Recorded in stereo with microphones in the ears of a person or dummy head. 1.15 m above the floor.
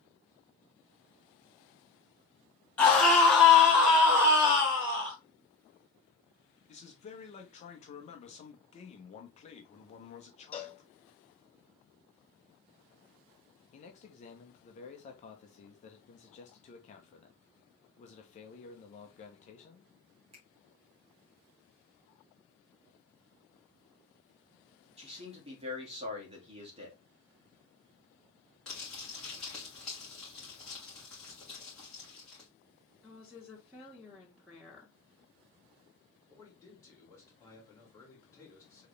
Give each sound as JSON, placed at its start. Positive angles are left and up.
{"t": 2.8, "sound": "a scream", "side_deg": 0, "distance_m": 2.5}
{"t": 6.7, "sound": "a man speaking", "side_deg": 30, "distance_m": 1.0}
{"t": 10.5, "sound": "a cowbell", "side_deg": 15, "distance_m": 1.2}
{"t": 13.7, "sound": "a man speaking", "side_deg": 30, "distance_m": 0.8}
{"t": 20.3, "sound": "a finger snap", "side_deg": -40, "distance_m": 1.3}
{"t": 25.0, "sound": "a man speaking", "side_deg": -40, "distance_m": 1.7}
{"t": 28.7, "sound": "crumpling", "side_deg": -5, "distance_m": 2.5}
{"t": 33.0, "sound": "a woman speaking", "side_deg": 5, "distance_m": 1.2}
{"t": 36.3, "sound": "a man speaking", "side_deg": 10, "distance_m": 2.0}